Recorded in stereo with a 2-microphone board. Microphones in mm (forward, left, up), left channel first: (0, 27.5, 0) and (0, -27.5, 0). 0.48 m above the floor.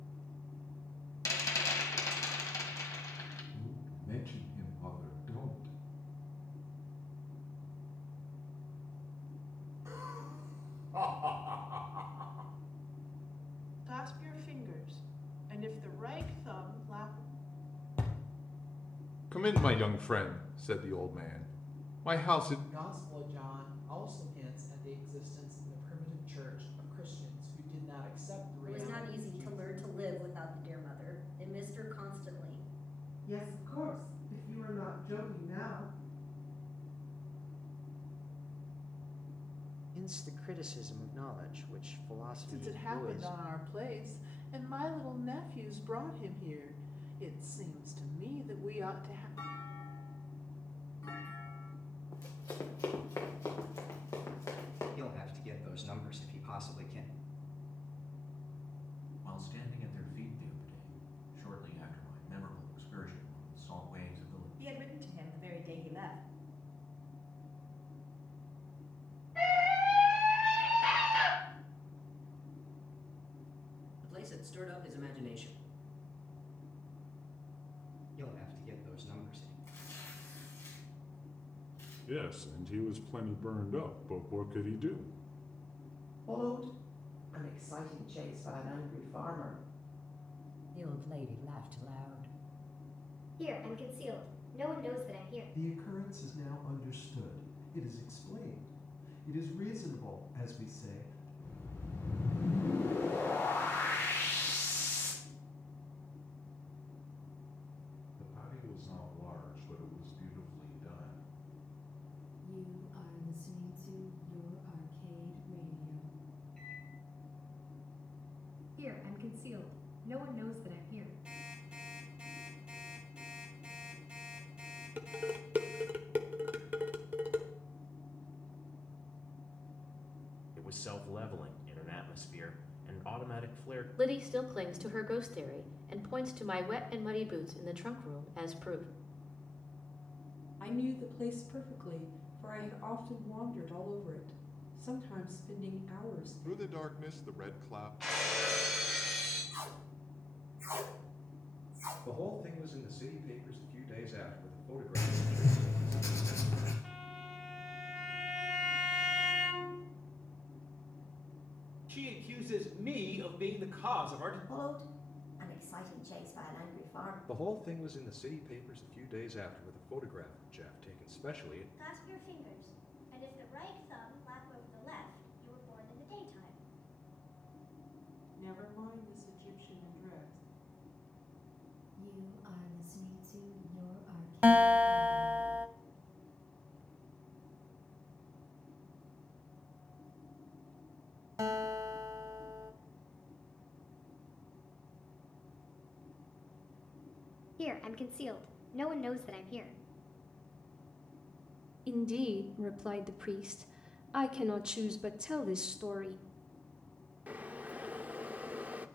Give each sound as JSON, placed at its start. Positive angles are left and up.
{"t": 1.2, "sound": "a rattle", "side_deg": 75, "distance_m": 2.0}
{"t": 3.5, "sound": "a man speaking", "side_deg": 75, "distance_m": 2.5}
{"t": 9.8, "sound": "laughter", "side_deg": -60, "distance_m": 2.5}
{"t": 13.9, "sound": "a woman speaking", "side_deg": -15, "distance_m": 1.7}
{"t": 16.2, "sound": "a thud", "side_deg": 35, "distance_m": 2.0}
{"t": 19.3, "sound": "a man speaking", "side_deg": 20, "distance_m": 0.9}
{"t": 22.7, "sound": "a woman speaking", "side_deg": -30, "distance_m": 2.0}
{"t": 28.6, "sound": "a woman speaking", "side_deg": -30, "distance_m": 5.0}
{"t": 33.3, "sound": "a woman speaking", "side_deg": 70, "distance_m": 4.5}
{"t": 40.0, "sound": "a man speaking", "side_deg": -15, "distance_m": 0.9}
{"t": 42.5, "sound": "a woman speaking", "side_deg": -35, "distance_m": 1.2}
{"t": 49.4, "sound": "a clunk", "side_deg": 80, "distance_m": 3.5}
{"t": 52.1, "sound": "running footsteps", "side_deg": 70, "distance_m": 2.5}
{"t": 55.0, "sound": "a man speaking", "side_deg": 10, "distance_m": 4.5}
{"t": 59.2, "sound": "a man speaking", "side_deg": 65, "distance_m": 4.0}
{"t": 64.6, "sound": "a woman speaking", "side_deg": -50, "distance_m": 3.5}
{"t": 69.3, "sound": "a scream", "side_deg": 10, "distance_m": 8.5}
{"t": 74.0, "sound": "a man speaking", "side_deg": -5, "distance_m": 5.5}
{"t": 78.2, "sound": "a man speaking", "side_deg": 10, "distance_m": 7.5}
{"t": 79.6, "sound": "tearing paper", "side_deg": 55, "distance_m": 4.0}
{"t": 82.1, "sound": "a man speaking", "side_deg": -10, "distance_m": 0.8}
{"t": 86.3, "sound": "a woman speaking", "side_deg": 15, "distance_m": 3.0}
{"t": 90.7, "sound": "a woman speaking", "side_deg": -30, "distance_m": 1.9}
{"t": 93.4, "sound": "a woman speaking", "side_deg": -5, "distance_m": 6.5}
{"t": 95.5, "sound": "a man speaking", "side_deg": 60, "distance_m": 3.0}
{"t": 101.4, "sound": "a whoosh", "side_deg": 55, "distance_m": 5.5}
{"t": 108.2, "sound": "a man speaking", "side_deg": 50, "distance_m": 3.0}
{"t": 112.4, "sound": "a woman speaking", "side_deg": 40, "distance_m": 5.0}
{"t": 116.6, "sound": "a microwave", "side_deg": 15, "distance_m": 3.0}
{"t": 118.8, "sound": "a woman speaking", "side_deg": -60, "distance_m": 3.0}
{"t": 121.2, "sound": "an alarm clock", "side_deg": -15, "distance_m": 7.5}
{"t": 125.0, "sound": "dishes clattering", "side_deg": -35, "distance_m": 1.0}
{"t": 130.6, "sound": "a man speaking", "side_deg": 30, "distance_m": 1.4}
{"t": 134.0, "sound": "a woman speaking", "side_deg": -15, "distance_m": 1.4}
{"t": 140.6, "sound": "a woman speaking", "side_deg": 35, "distance_m": 3.5}
{"t": 146.4, "sound": "a man speaking", "side_deg": 0, "distance_m": 0.8}
{"t": 148.0, "sound": "breaking glass", "side_deg": 5, "distance_m": 5.5}
{"t": 149.5, "sound": "tape being pulled", "side_deg": -50, "distance_m": 1.6}
{"t": 152.1, "sound": "a man speaking", "side_deg": 30, "distance_m": 6.0}
{"t": 154.9, "sound": "writing", "side_deg": 55, "distance_m": 1.6}
{"t": 156.8, "sound": "a violin", "side_deg": -5, "distance_m": 2.5}
{"t": 161.9, "sound": "a man speaking", "side_deg": -35, "distance_m": 1.6}
{"t": 164.5, "sound": "a woman speaking", "side_deg": 70, "distance_m": 4.0}
{"t": 167.3, "sound": "a man speaking", "side_deg": 20, "distance_m": 1.1}
{"t": 171.8, "sound": "a woman speaking", "side_deg": 50, "distance_m": 3.5}
{"t": 178.4, "sound": "a woman speaking", "side_deg": 75, "distance_m": 5.0}
{"t": 182.0, "sound": "a woman speaking", "side_deg": -55, "distance_m": 2.0}
{"t": 184.4, "sound": "a guitar", "side_deg": -30, "distance_m": 0.6}
{"t": 191.4, "sound": "a guitar", "side_deg": -80, "distance_m": 0.8}
{"t": 197.6, "sound": "a woman speaking", "side_deg": 15, "distance_m": 0.8}
{"t": 201.9, "sound": "a woman speaking", "side_deg": -15, "distance_m": 0.8}
{"t": 207.3, "sound": "boiling", "side_deg": -30, "distance_m": 0.5}